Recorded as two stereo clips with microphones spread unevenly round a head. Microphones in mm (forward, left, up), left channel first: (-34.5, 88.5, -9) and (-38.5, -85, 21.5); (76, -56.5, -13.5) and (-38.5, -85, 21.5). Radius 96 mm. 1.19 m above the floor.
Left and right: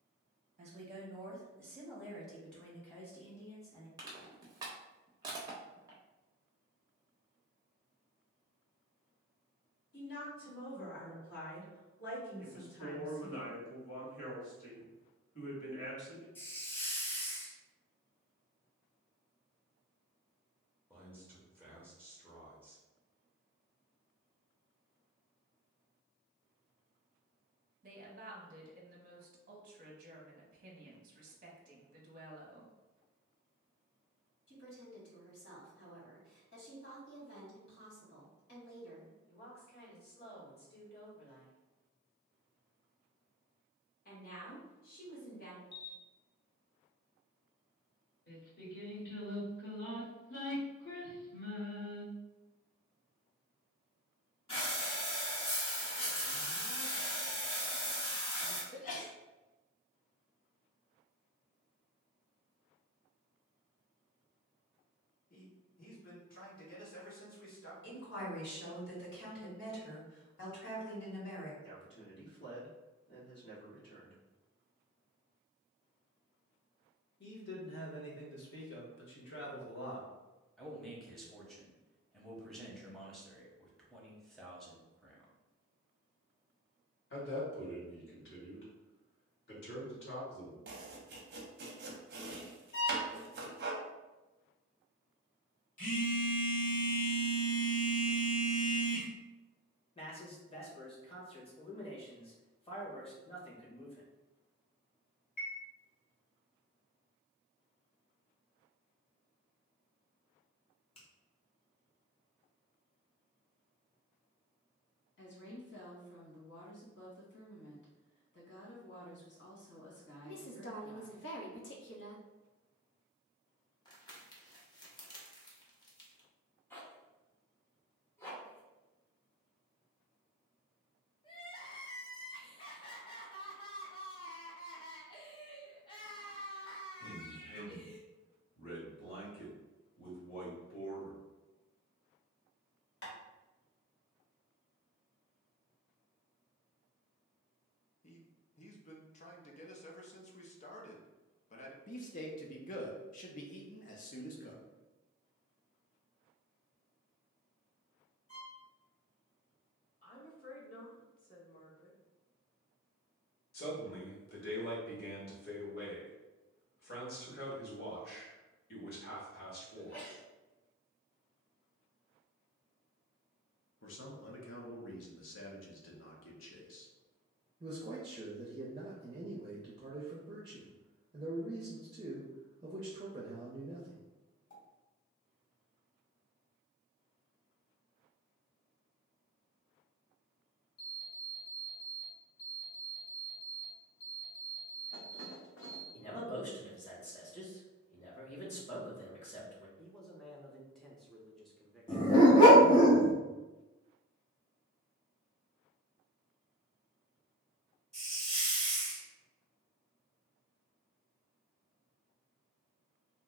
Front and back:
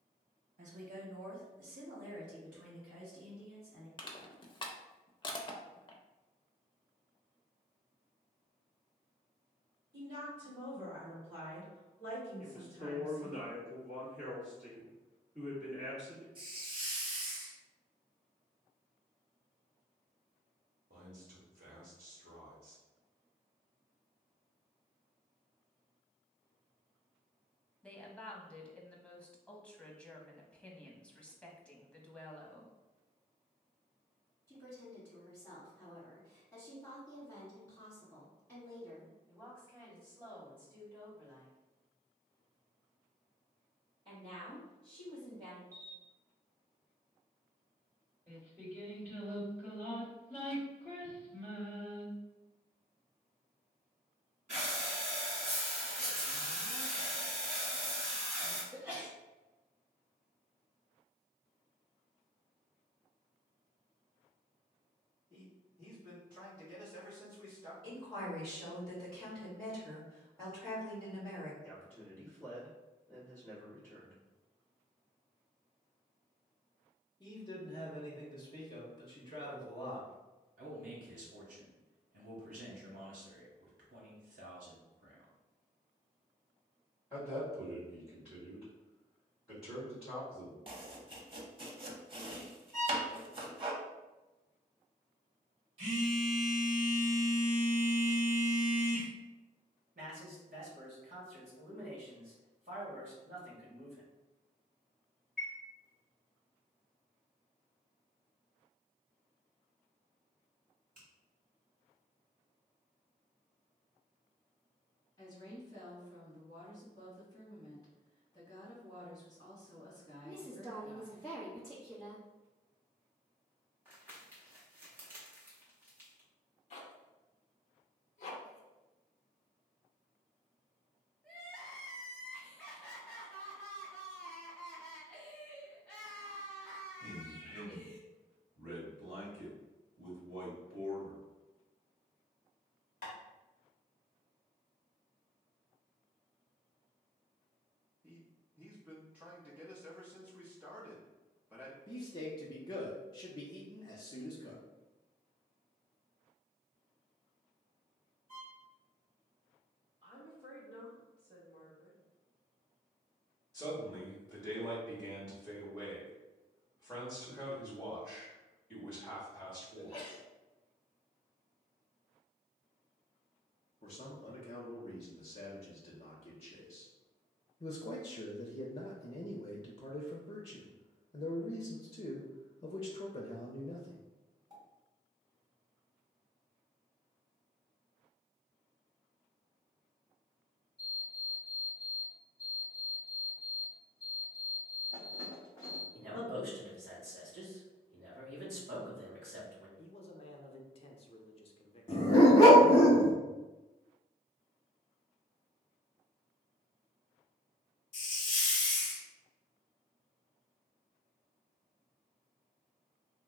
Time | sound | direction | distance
0.6 | a woman speaking | 140° right | 0.8 m
4.0 | crushing | 40° right | 0.6 m
9.9 | a woman speaking | 105° left | 1.9 m
12.4 | a man speaking | 135° left | 1.7 m
16.4 | a hiss | 140° left | 0.6 m
20.9 | a man speaking | 160° left | 0.9 m
27.8 | a woman speaking | 50° right | 0.7 m
34.5 | a woman speaking | 90° left | 1.7 m
39.3 | a woman speaking | 110° left | 1.7 m
44.0 | a woman speaking | 125° left | 1.5 m
45.7 | a camera shutter | 160° left | 0.6 m
48.3 | singing | 115° left | 1.8 m
54.5 | breathing | 150° left | 1.4 m
58.7 | a sneeze | 100° left | 0.6 m
65.3 | a man speaking | 120° left | 1.5 m
67.8 | a woman speaking | 95° left | 1.7 m
71.6 | a man speaking | 110° left | 1.4 m
77.2 | a man speaking | 70° left | 1.0 m
80.6 | a man speaking | 170° left | 1.0 m
87.1 | a man speaking | 105° left | 1.9 m
90.7 | chopping | 120° right | 0.8 m
92.7 | a violin | 90° left | 0.9 m
95.8 | a phone buzzing | 135° left | 1.2 m
100.0 | a man speaking | 140° left | 1.2 m
105.4 | a chime | 120° left | 1.0 m
111.0 | a finger snap | 145° left | 1.0 m
115.2 | a woman speaking | 80° left | 1.5 m
120.2 | a woman speaking | 105° left | 0.9 m
123.8 | crumpling | 155° left | 0.7 m
126.7 | a zipper | 5° left | 0.6 m
131.2 | crying | 70° left | 0.6 m
137.0 | a man speaking | 125° left | 1.8 m
143.0 | tapping | 55° left | 0.9 m
148.0 | a man speaking | 100° left | 0.6 m
151.9 | a man speaking | 55° left | 0.5 m
158.3 | a violin | 100° left | 1.9 m
160.0 | a woman speaking | 125° left | 1.2 m
163.5 | a man speaking | 90° left | 1.4 m
169.8 | a sneeze | 15° left | 0.8 m
173.8 | a man speaking | 70° left | 0.6 m
177.6 | a man speaking | 20° right | 0.5 m
184.5 | a pop | 130° left | 1.9 m
190.8 | an alarm clock | 85° left | 1.0 m
195.9 | a man speaking | 130° left | 1.4 m
199.8 | a man speaking | 5° left | 0.5 m
201.9 | a dog barking | 45° left | 0.6 m
207.9 | a hiss | 5° right | 0.8 m